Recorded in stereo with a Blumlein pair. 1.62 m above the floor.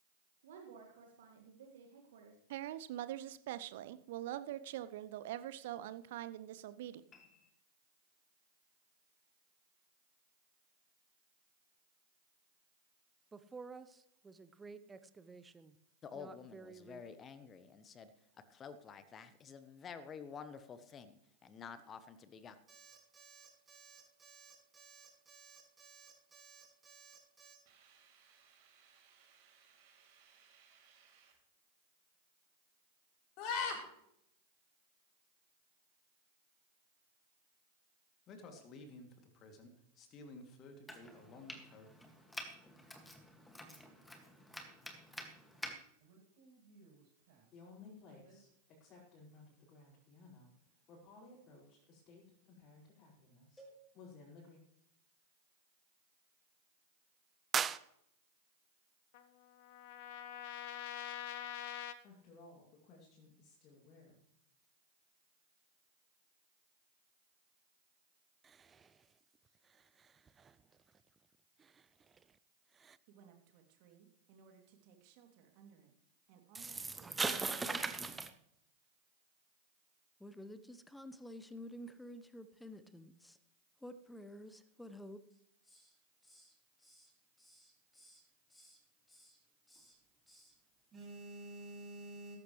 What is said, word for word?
One war correspondent who visited headquarters. Parents, mothers especially, will love their children, though ever so unkind and disobedient. Before us was a great excavation. The old woman very was very angry and said, "A cloak like that is a very wonderful thing, and not often to be got." Let us leave him for the present, stealing furtively along the coast. When a full year was past, the only place, except in front of the grand piano, where Polly approached a state of comparative happiness, was in the green. After all, the question is still where. He went up to a tree in order to take shelter under it, and on that... What religious consolation would encourage her penitence? What prayers, what hopes?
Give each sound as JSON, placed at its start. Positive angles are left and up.
{"t": 0.4, "sound": "a woman speaking", "azimuth_deg": -60, "distance_m": 1.8}
{"t": 2.5, "sound": "a woman speaking", "azimuth_deg": -55, "distance_m": 0.8}
{"t": 7.1, "sound": "a piano", "azimuth_deg": 25, "distance_m": 1.7}
{"t": 13.3, "sound": "a woman speaking", "azimuth_deg": -10, "distance_m": 0.9}
{"t": 16.0, "sound": "a man speaking", "azimuth_deg": 25, "distance_m": 1.2}
{"t": 22.7, "sound": "an alarm clock", "azimuth_deg": -15, "distance_m": 9.0}
{"t": 27.6, "sound": "a hiss", "azimuth_deg": -50, "distance_m": 4.0}
{"t": 33.4, "sound": "a scream", "azimuth_deg": 40, "distance_m": 4.0}
{"t": 38.3, "sound": "a man speaking", "azimuth_deg": 35, "distance_m": 2.5}
{"t": 40.9, "sound": "chopping", "azimuth_deg": 5, "distance_m": 2.0}
{"t": 46.0, "sound": "a man speaking", "azimuth_deg": -50, "distance_m": 8.5}
{"t": 47.5, "sound": "a woman speaking", "azimuth_deg": 35, "distance_m": 5.0}
{"t": 53.6, "sound": "a cowbell", "azimuth_deg": 5, "distance_m": 7.0}
{"t": 57.5, "sound": "a clap", "azimuth_deg": -20, "distance_m": 0.6}
{"t": 59.1, "sound": "a trumpet", "azimuth_deg": 50, "distance_m": 0.9}
{"t": 62.0, "sound": "a woman speaking", "azimuth_deg": 35, "distance_m": 2.5}
{"t": 68.4, "sound": "whispering", "azimuth_deg": -15, "distance_m": 0.5}
{"t": 73.1, "sound": "a woman speaking", "azimuth_deg": -45, "distance_m": 3.0}
{"t": 76.5, "sound": "an explosion", "azimuth_deg": -10, "distance_m": 0.9}
{"t": 80.2, "sound": "a woman speaking", "azimuth_deg": 5, "distance_m": 1.0}
{"t": 85.3, "sound": "a hiss", "azimuth_deg": 10, "distance_m": 3.5}
{"t": 89.8, "sound": "a phone buzzing", "azimuth_deg": -20, "distance_m": 9.5}